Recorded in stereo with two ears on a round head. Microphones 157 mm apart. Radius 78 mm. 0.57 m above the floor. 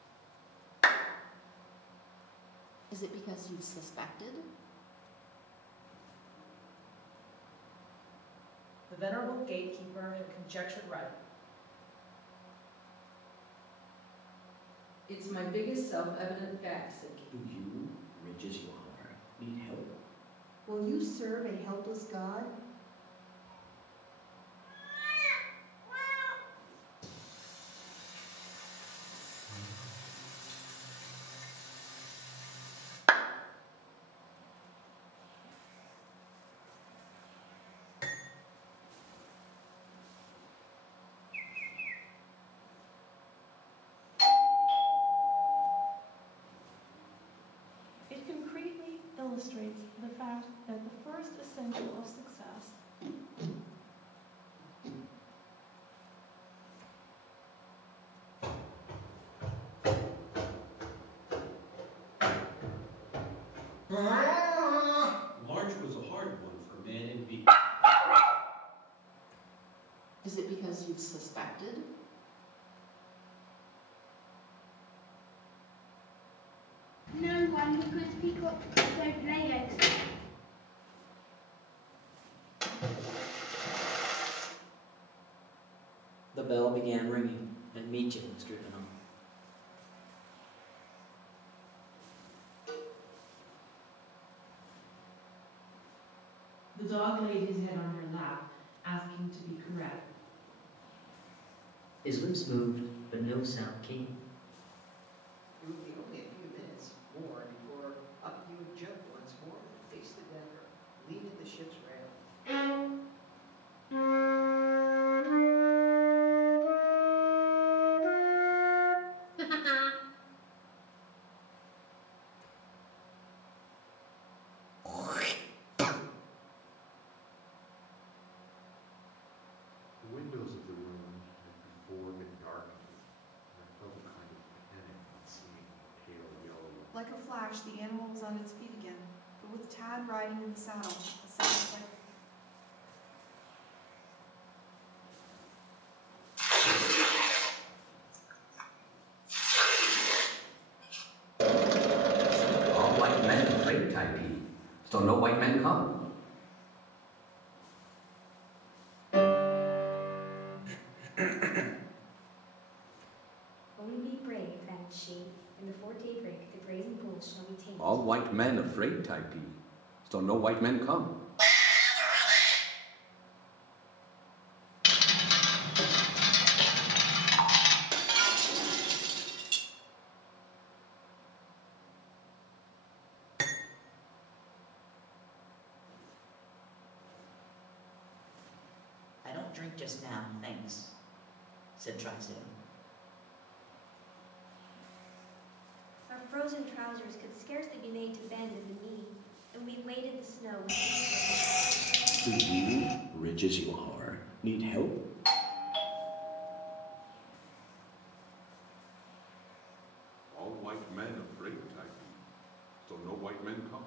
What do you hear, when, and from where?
0.8 s a clap: 60° left (ahead or behind), 1.3 m
2.9 s a woman speaking: 25° left (ahead or behind), 0.6 m
8.9 s a woman speaking: 5° left (ahead or behind), 2.5 m
15.1 s a woman speaking: 55° left (ahead or behind), 2.5 m
17.3 s a man speaking: 10° left (ahead or behind), 1.9 m
20.7 s a woman speaking: 30° right (ahead or behind), 1.7 m
23.4 s a cat meowing: 80° left, 1.5 m
27.0 s singing: 70° left (ahead or behind), 2.5 m
33.1 s a clap: 15° right (ahead or behind), 0.6 m
38.0 s cutlery clinking: 50° left (ahead or behind), 1.2 m
41.3 s a bird: centre (ahead or behind), 0.6 m
44.2 s a doorbell: 55° left (ahead or behind), 3.5 m
48.1 s a woman speaking: 5° right (ahead or behind), 1.2 m
51.7 s tape being pulled: 55° right (ahead or behind), 1.2 m
58.4 s running footsteps: 45° left (ahead or behind), 2 m; by 63.8 s 80° left, 5.5 m
63.9 s crying: 55° left (ahead or behind), 2.5 m
65.3 s a man speaking: 65° left (ahead or behind), 3.5 m
67.5 s a dog barking: 30° right (ahead or behind), 0.6 m
70.2 s a woman speaking: 30° left (ahead or behind), 3 m
77.1 s a child speaking: 55° left (ahead or behind), 0.6 m
82.6 s a splash: centre (ahead or behind), 0.8 m
86.3 s a man speaking: 35° left (ahead or behind), 1.5 m
92.7 s a cowbell: 55° left (ahead or behind), 3 m
96.7 s a woman speaking: 70° left (ahead or behind), 3 m
102.0 s a man speaking: 55° left (ahead or behind), 2 m
105.6 s a man speaking: 25° right (ahead or behind), 1.9 m
112.5 s a violin: 45° left (ahead or behind), 2.5 m
113.9 s a flute: 65° left (ahead or behind), 0.5 m
119.4 s laughter: 25° left (ahead or behind), 1.0 m
124.8 s throat clearing: centre (ahead or behind), 0.5 m
130.0 s a man speaking: 55° left (ahead or behind), 2 m
136.9 s a woman speaking: 20° left (ahead or behind), 1.2 m
140.8 s cutlery clinking: 30° right (ahead or behind), 0.6 m
146.4 s tearing paper: 10° left (ahead or behind), 0.6 m
151.4 s a drill: 60° right (ahead or behind), 0.7 m
152.7 s a man speaking: 10° left (ahead or behind), 3 m
159.1 s a piano: 60° left (ahead or behind), 2.0 m
160.7 s throat clearing: 35° right (ahead or behind), 0.7 m
163.8 s a woman speaking: 60° left (ahead or behind), 2.5 m
167.8 s a man speaking: 20° right (ahead or behind), 0.7 m
171.4 s a shout: 20° right (ahead or behind), 0.6 m
174.8 s dripping: 70° left (ahead or behind), 0.6 m
177.9 s breaking glass: 25° right (ahead or behind), 0.6 m
183.4 s cutlery clinking: 40° right (ahead or behind), 0.6 m
189.2 s a man speaking: 5° left (ahead or behind), 1.7 m
196.1 s a woman speaking: 50° right (ahead or behind), 1.3 m
200.7 s a running tap: 40° left (ahead or behind), 0.6 m
202.2 s a man speaking: 30° left (ahead or behind), 0.8 m
205.2 s a doorbell: 10° left (ahead or behind), 1.0 m
210.3 s a man speaking: 5° right (ahead or behind), 1.1 m